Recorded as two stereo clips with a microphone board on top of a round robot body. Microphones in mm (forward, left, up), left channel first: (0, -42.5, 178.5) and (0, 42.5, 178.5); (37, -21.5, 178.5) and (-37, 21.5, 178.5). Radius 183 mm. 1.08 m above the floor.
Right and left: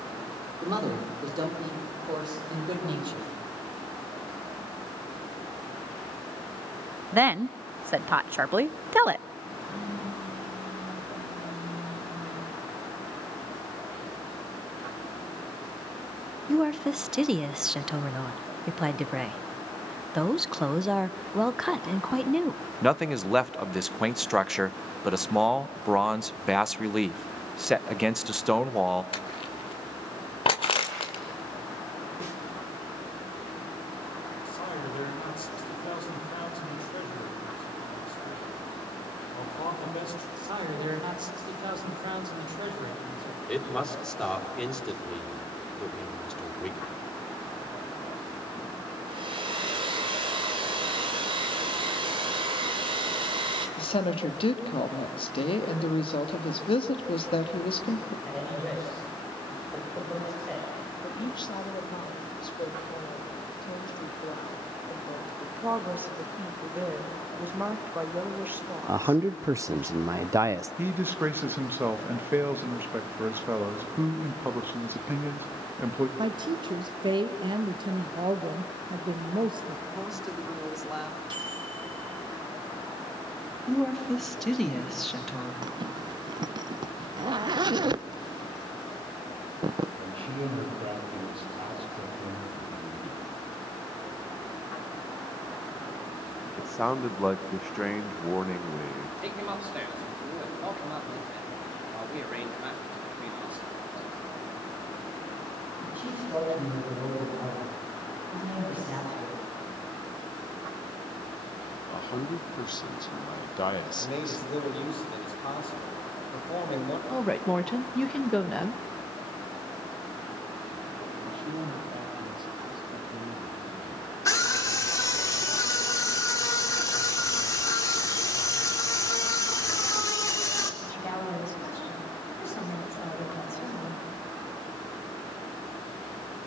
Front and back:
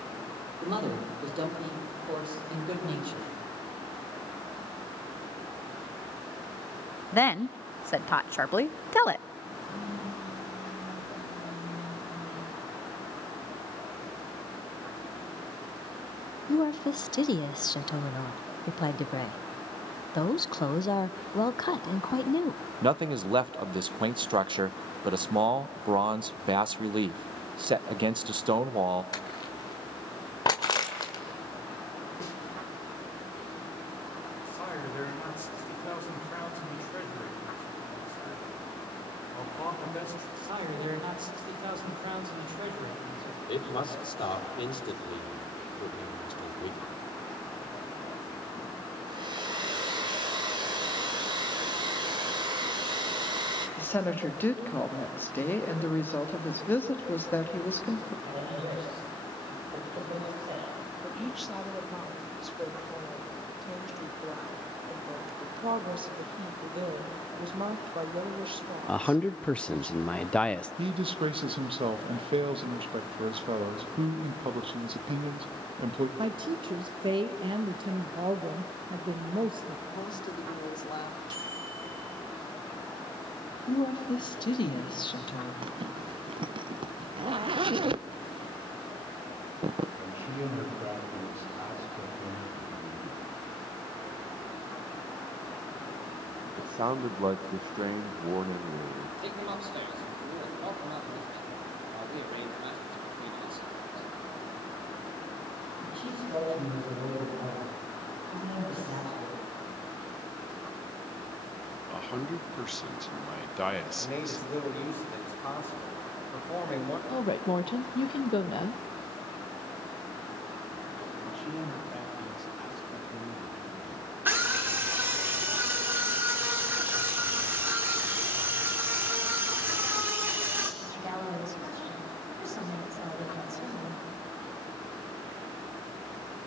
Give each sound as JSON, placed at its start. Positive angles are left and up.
{"t": 0.6, "sound": "a man speaking", "azimuth_deg": 135, "distance_m": 4.5}
{"t": 7.1, "sound": "a woman speaking", "azimuth_deg": 30, "distance_m": 0.7}
{"t": 9.6, "sound": "a phone buzzing", "azimuth_deg": -160, "distance_m": 7.5}
{"t": 16.5, "sound": "a woman speaking", "azimuth_deg": 5, "distance_m": 0.7}
{"t": 22.8, "sound": "a man speaking", "azimuth_deg": 175, "distance_m": 0.7}
{"t": 29.1, "sound": "crushing", "azimuth_deg": -75, "distance_m": 1.7}
{"t": 32.2, "sound": "a snare drum", "azimuth_deg": 25, "distance_m": 4.5}
{"t": 34.5, "sound": "a man speaking", "azimuth_deg": -100, "distance_m": 4.5}
{"t": 40.4, "sound": "a man speaking", "azimuth_deg": 120, "distance_m": 4.0}
{"t": 43.5, "sound": "a man speaking", "azimuth_deg": -5, "distance_m": 4.5}
{"t": 49.1, "sound": "a hair dryer", "azimuth_deg": 115, "distance_m": 3.0}
{"t": 53.8, "sound": "a woman speaking", "azimuth_deg": -100, "distance_m": 2.0}
{"t": 58.2, "sound": "a man speaking", "azimuth_deg": 180, "distance_m": 6.0}
{"t": 61.0, "sound": "a woman speaking", "azimuth_deg": -120, "distance_m": 2.5}
{"t": 65.6, "sound": "a woman speaking", "azimuth_deg": 160, "distance_m": 2.0}
{"t": 68.9, "sound": "a man speaking", "azimuth_deg": 45, "distance_m": 0.7}
{"t": 70.8, "sound": "a man speaking", "azimuth_deg": 155, "distance_m": 1.5}
{"t": 76.2, "sound": "a woman speaking", "azimuth_deg": 120, "distance_m": 1.2}
{"t": 79.9, "sound": "a woman speaking", "azimuth_deg": 5, "distance_m": 3.0}
{"t": 81.3, "sound": "a microwave", "azimuth_deg": 120, "distance_m": 7.0}
{"t": 83.7, "sound": "a woman speaking", "azimuth_deg": 0, "distance_m": 2.5}
{"t": 85.6, "sound": "a zipper", "azimuth_deg": 125, "distance_m": 0.6}
{"t": 90.0, "sound": "a man speaking", "azimuth_deg": 100, "distance_m": 6.0}
{"t": 96.6, "sound": "a man speaking", "azimuth_deg": 180, "distance_m": 0.8}
{"t": 99.2, "sound": "a man speaking", "azimuth_deg": 165, "distance_m": 3.5}
{"t": 105.8, "sound": "a man speaking", "azimuth_deg": 165, "distance_m": 9.5}
{"t": 111.9, "sound": "a man speaking", "azimuth_deg": -120, "distance_m": 1.6}
{"t": 114.0, "sound": "a man speaking", "azimuth_deg": -100, "distance_m": 5.0}
{"t": 117.1, "sound": "a woman speaking", "azimuth_deg": -5, "distance_m": 0.9}
{"t": 121.2, "sound": "a man speaking", "azimuth_deg": 60, "distance_m": 3.0}
{"t": 124.2, "sound": "a scream", "azimuth_deg": -145, "distance_m": 4.5}
{"t": 130.8, "sound": "a woman speaking", "azimuth_deg": -150, "distance_m": 8.5}